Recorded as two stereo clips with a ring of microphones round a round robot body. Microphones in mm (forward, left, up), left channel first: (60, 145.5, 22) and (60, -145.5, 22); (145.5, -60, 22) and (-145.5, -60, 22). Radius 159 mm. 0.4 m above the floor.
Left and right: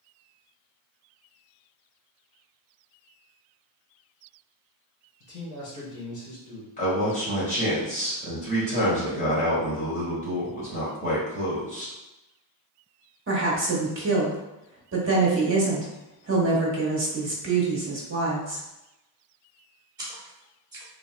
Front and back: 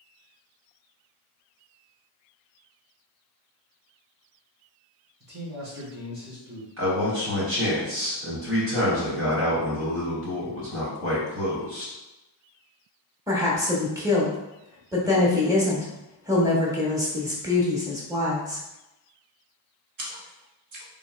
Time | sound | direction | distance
5.2 | a man speaking | 135° left | 1.9 m
6.8 | a man speaking | 150° left | 1.7 m
13.3 | a woman speaking | 105° right | 1.1 m
20.0 | a splash | 170° right | 1.2 m